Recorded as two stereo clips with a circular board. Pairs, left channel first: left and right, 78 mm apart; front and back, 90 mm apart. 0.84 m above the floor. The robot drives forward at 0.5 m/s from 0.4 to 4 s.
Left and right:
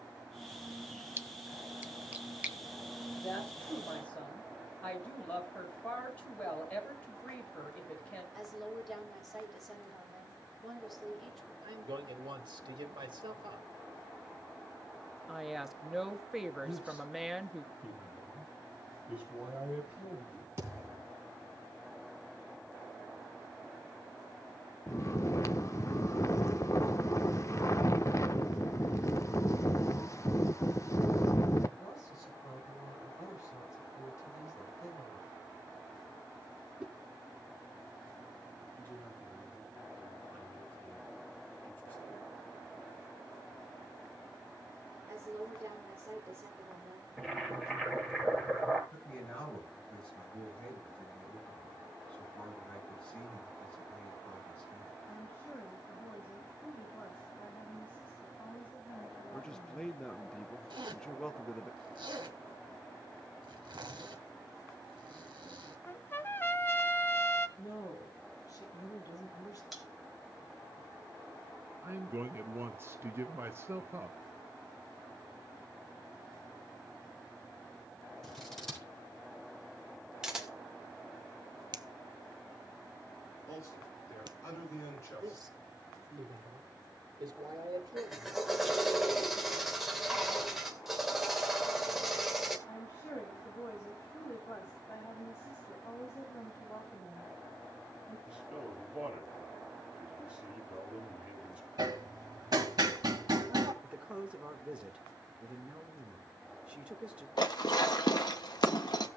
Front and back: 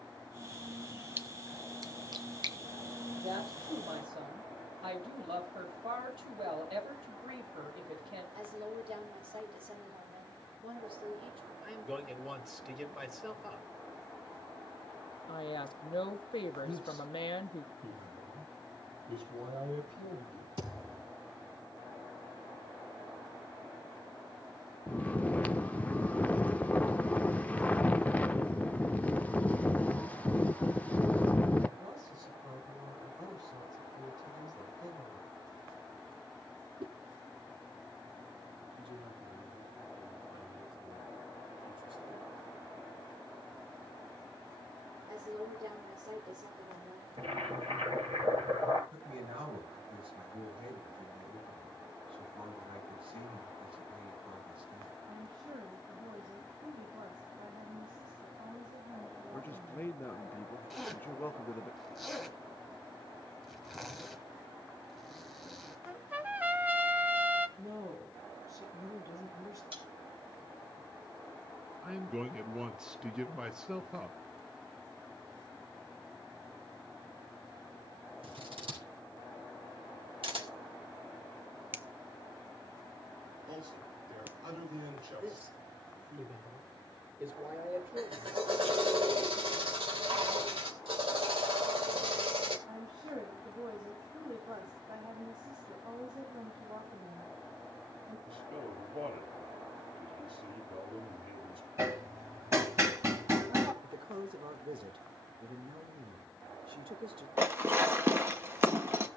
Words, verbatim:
That's true, my son. I do love her far too well ever to grieve her if it can. As lower down my sight descended on them, wondrously each I'm going at once to give myself up. I ask no favors this, from a man who... is why I appeal you. Descended on them. It took me an hour because he grew ahead and didn't look at me. So far that I could see him because it lay above his head. I'm sure that the boys are truly blessed by having a sister always at home. We're just Blade Mountain people, but you're welcome to the... No, she really doesn't understand. I am going at once to give myself up. Also, they are utterly unjust. This, Lumiere, is why I appeal to you. I'm sure that the boys are truly blessed by having a sister always at home to welcome them. And the spill of the water fountain. Did you see Belden and Hayden's... At the close of our visit, with a knowing look, she took us to...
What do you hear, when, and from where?
1.2 s a splash: 125° right, 0.7 m; by 2.6 s 160° right, 1.1 m
3.2 s a woman speaking: 160° left, 5.5 m
8.3 s a woman speaking: straight behind, 6 m
11.6 s a man speaking: 95° right, 2 m
15.3 s a woman speaking: 5° right, 1.0 m
16.6 s a man speaking: 170° right, 6 m
20.6 s a thud: 145° right, 4 m
24.9 s snoring: 65° left, 0.5 m
31.8 s a woman speaking: 140° left, 8.5 m
36.8 s a whoosh: 165° right, 1.0 m
38.7 s a man speaking: 155° left, 7 m
45.1 s a woman speaking: 150° right, 4 m
47.2 s boiling: straight behind, 8 m
48.9 s a man speaking: 160° left, 10 m
55.1 s a woman speaking: 155° left, 3.5 m
59.3 s a man speaking: 25° left, 0.7 m
60.7 s a zipper: 90° right, 2.5 m
65.9 s a trumpet: 120° left, 0.7 m
67.6 s a woman speaking: 130° left, 8.5 m
69.7 s a pop: straight behind, 3.5 m
71.8 s a man speaking: 105° right, 0.8 m
78.2 s scissors: 175° left, 6.5 m
80.2 s a camera shutter: 170° right, 2 m
81.7 s a finger snap: 110° right, 0.7 m
83.5 s a man speaking: 145° left, 9.5 m
85.2 s a man speaking: 115° right, 3 m
88.0 s a drill: 175° right, 2.5 m
92.7 s a woman speaking: 145° left, 4 m
98.3 s a man speaking: 165° right, 6 m
101.8 s hammering: 120° right, 2.5 m
103.8 s a woman speaking: 165° right, 2 m
107.4 s dishes clattering: 115° left, 1.2 m